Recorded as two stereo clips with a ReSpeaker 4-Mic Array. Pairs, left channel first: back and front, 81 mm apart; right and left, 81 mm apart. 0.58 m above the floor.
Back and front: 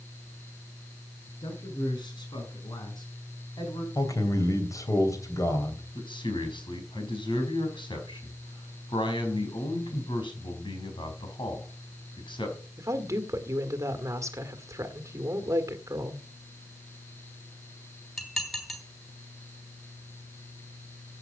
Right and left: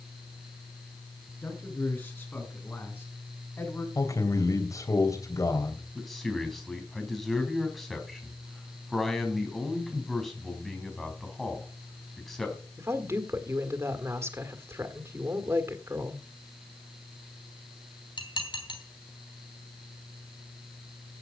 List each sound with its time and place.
1.4 s a man speaking: 155° right, 7 m
4.0 s a man speaking: 135° right, 3 m
6.0 s a man speaking: straight behind, 4.5 m
12.8 s a woman speaking: 40° left, 1.8 m
18.2 s dishes clattering: 90° right, 3 m